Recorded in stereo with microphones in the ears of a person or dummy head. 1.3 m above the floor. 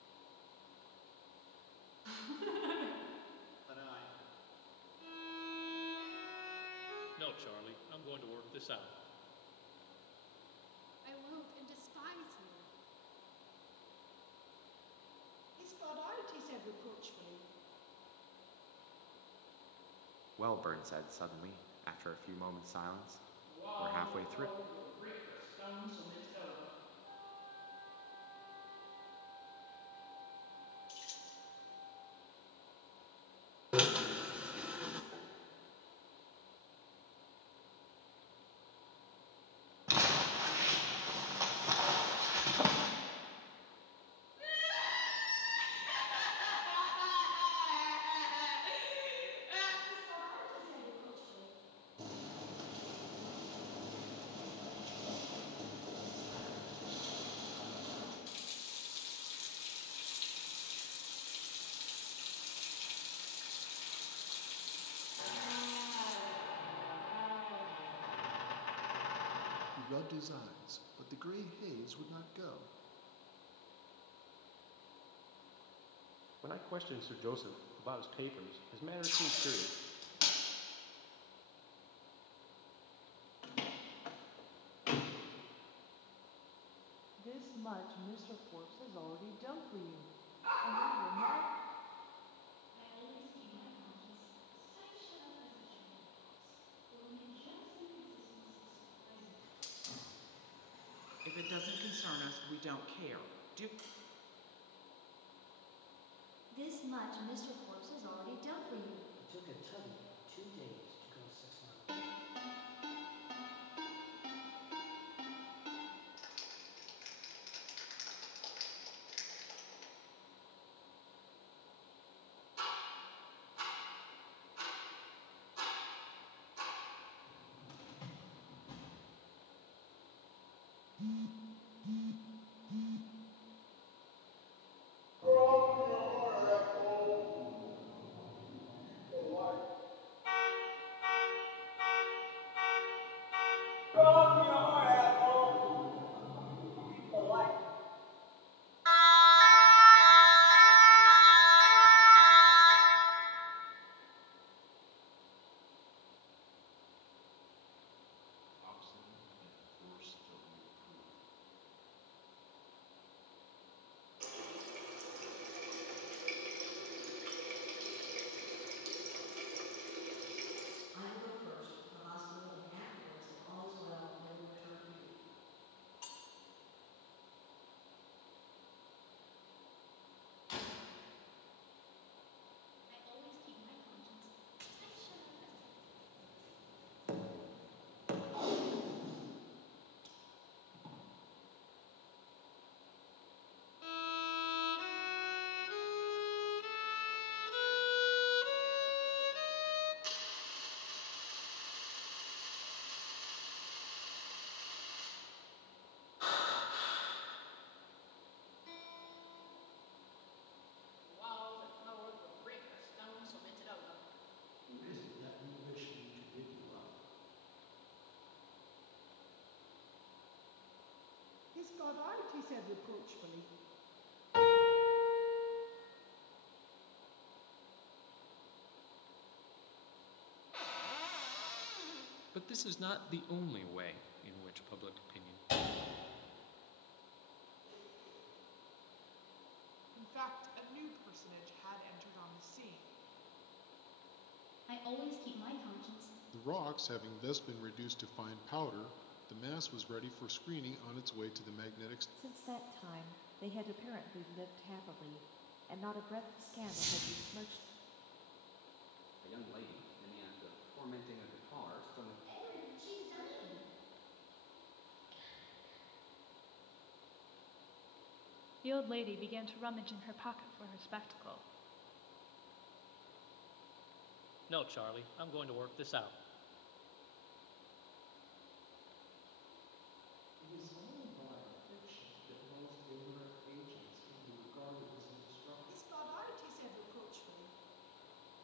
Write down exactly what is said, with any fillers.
Hanai. No, Charlie, I'm going to work this out. I won't and despise you. He's got out, he said reproachfully. Well, Byrne said suddenly, after a few moments' silence, we're halfway through. Break the stones from the toe. He rubbed his eyes, but the grey haze would not go. When I questioned Sir Joseph about his papers, his manner seemed curious. This much Mister Forbes has already done for you. And you will not... I always keep my conscience sight shut up as a chicken pox, but when it just inconsistence, it surprises me. If it doesn't concern us, we don't care. Do... This much Mister Forbes has already done for you. It took a Tubby two days to go six months. I will go first to the hospital, and afterwards, if all is well, I will return for you. I always keep my conscience tight shut up as a... Walls and floors will break the stones cemented over them. Who is it that you wish me to rid you of? He's got out, he said reproachfully. But this is not the only way in which public opinion... In fact, a new personage had entered on the scene. I always keep my conscience. The rocks having thus been reduced to fine powder, the mass was ready for screening on its way to the magnetic... Since that time, they had apparently lived happily, and not a breath of scandal had besmirched... A young lady in the act of tormenting a guitar suddenly... Edward, she's dying! The old lady began to rummage in her pocket for her spectacle. No, Charlie, I'm going to work this out. It is only by affliction that most ignorant agents can be regarded as indestructible. He's got out, he said reproachfully.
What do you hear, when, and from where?
2.0 s laughter: 70° right (ahead or behind), 1.6 m; by 3.1 s 60° right (ahead or behind), 2 m
3.7 s a man speaking: 65° left (ahead or behind), 3 m
5.0 s a violin: 45° right (ahead or behind), 3.5 m
7.2 s a man speaking: 50° left (ahead or behind), 1.1 m
11.0 s a woman speaking: 50° right (ahead or behind), 0.7 m
15.6 s a woman speaking: 40° right (ahead or behind), 1.7 m
20.4 s a man speaking: 55° right (ahead or behind), 0.5 m
23.5 s a woman speaking: 45° right (ahead or behind), 2.5 m
27.0 s a flute: 45° right (ahead or behind), 1.1 m
30.9 s keys jangling: 65° left (ahead or behind), 1.7 m
33.7 s a drill: 5° right (ahead or behind), 0.9 m
35.1 s a piano: 20° right (ahead or behind), 2.5 m
39.9 s crumpling: 15° right (ahead or behind), 0.9 m
44.4 s crying: 10° left (ahead or behind), 3.5 m
49.9 s a woman speaking: 80° right, 6 m
52.0 s boiling: 25° right (ahead or behind), 3 m
58.3 s a running tap: 80° left, 1.8 m
65.2 s a squeak: 80° left, 5.5 m
69.8 s a man speaking: 80° right, 0.8 m
76.4 s a man speaking: 20° right (ahead or behind), 0.5 m
79.0 s tape being pulled: 70° left (ahead or behind), 3.5 m
83.4 s a door slam: 40° left (ahead or behind), 1.0 m
87.2 s a woman speaking: 5° left (ahead or behind), 0.9 m
90.4 s a dog barking: 40° right (ahead or behind), 4 m
92.7 s a woman speaking: 75° right (ahead or behind), 6.5 m
99.4 s a hiss: 35° left (ahead or behind), 1.9 m
101.2 s a woman speaking: 60° right (ahead or behind), 0.7 m
103.8 s a sliding door: 80° right, 7.5 m
106.5 s a woman speaking: 70° right (ahead or behind), 2 m
109.2 s a man speaking: 15° left (ahead or behind), 2.5 m
111.9 s a ringtone: 40° right (ahead or behind), 3.5 m
116.2 s a clap: 40° left (ahead or behind), 4 m
122.6 s ticking: 80° right, 3.5 m
127.3 s a cupboard door: 25° left (ahead or behind), 2.5 m
131.0 s a phone buzzing: 60° right (ahead or behind), 0.8 m
135.2 s a shout: 30° right (ahead or behind), 6.5 m
140.2 s an alarm: 85° left, 7 m
143.9 s a shout: 10° right (ahead or behind), 3 m
148.8 s a siren: 80° right, 4.5 m; by 152.8 s 60° right (ahead or behind), 6 m
158.6 s a man speaking: 55° right (ahead or behind), 1.8 m
164.2 s a running tap: 45° right (ahead or behind), 1.1 m
170.9 s a woman speaking: 75° right (ahead or behind), 6.5 m
176.0 s cutlery clinking: 50° left (ahead or behind), 2 m
180.5 s a door slam: 25° left (ahead or behind), 7 m
182.9 s a woman speaking: 45° right (ahead or behind), 3.5 m
184.6 s tapping: 50° right (ahead or behind), 1.0 m
188.3 s tape being pulled: 25° right (ahead or behind), 2 m
193.8 s a violin: 80° left, 0.7 m
200.0 s a dropped coin: 50° right (ahead or behind), 2 m
206.2 s breathing: 75° left (ahead or behind), 2 m
208.7 s a guitar: 75° left (ahead or behind), 5 m
211.1 s a woman speaking: 20° left (ahead or behind), 3.5 m
214.7 s a man speaking: 80° right, 4.5 m
221.6 s a woman speaking: 55° right (ahead or behind), 0.7 m
224.3 s a piano: 80° left, 3 m
230.5 s a cupboard door: 5° left (ahead or behind), 1.6 m
232.3 s a man speaking: 60° left (ahead or behind), 0.7 m
235.5 s a door slam: 70° left (ahead or behind), 4 m
237.6 s a blender: 60° right (ahead or behind), 7 m
239.9 s a woman speaking: 80° right, 0.8 m
244.7 s a woman speaking: 80° left, 1.6 m
246.3 s a man speaking: 20° left (ahead or behind), 0.5 m
252.2 s a woman speaking: 10° right (ahead or behind), 0.5 m
256.6 s a whoosh: 60° right (ahead or behind), 4 m
259.2 s a man speaking: 55° left (ahead or behind), 1.5 m
262.2 s a woman speaking: 70° right (ahead or behind), 6 m
264.9 s whispering: 80° right, 7.5 m
268.6 s a woman speaking: 5° right (ahead or behind), 0.5 m
274.5 s a man speaking: 85° left, 0.5 m
280.4 s a woman speaking: 80° right, 3 m
285.7 s a woman speaking: 85° right, 1.5 m